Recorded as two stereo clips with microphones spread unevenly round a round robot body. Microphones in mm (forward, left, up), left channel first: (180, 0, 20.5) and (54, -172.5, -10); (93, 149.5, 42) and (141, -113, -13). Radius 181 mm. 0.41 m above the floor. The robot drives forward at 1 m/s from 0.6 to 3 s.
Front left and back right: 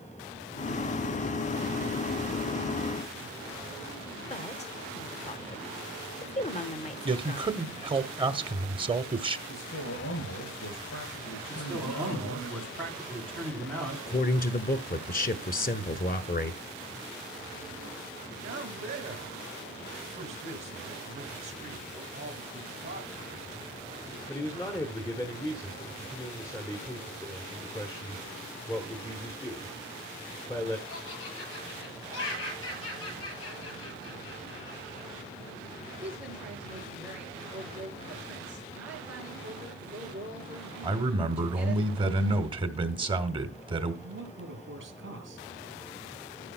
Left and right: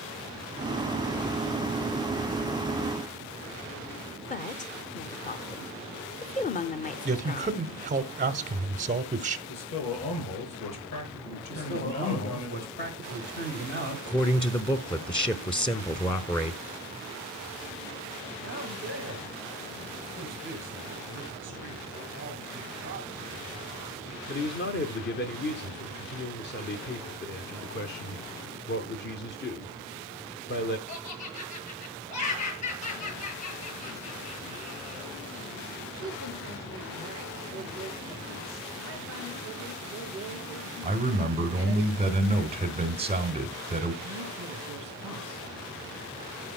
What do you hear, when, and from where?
4.3 s a woman speaking: 55° left, 0.8 m
7.0 s a man speaking: 90° right, 0.9 m
9.5 s a man speaking: 85° left, 6.5 m
11.5 s a man speaking: 170° left, 3 m
14.1 s a man speaking: 20° left, 1.1 m
18.4 s a man speaking: 135° right, 3 m
24.3 s a man speaking: 135° left, 0.9 m
30.9 s laughter: 85° left, 7.5 m
36.0 s a woman speaking: 170° right, 3.5 m
40.8 s a man speaking: 100° right, 1.2 m
44.0 s a man speaking: 110° right, 3.5 m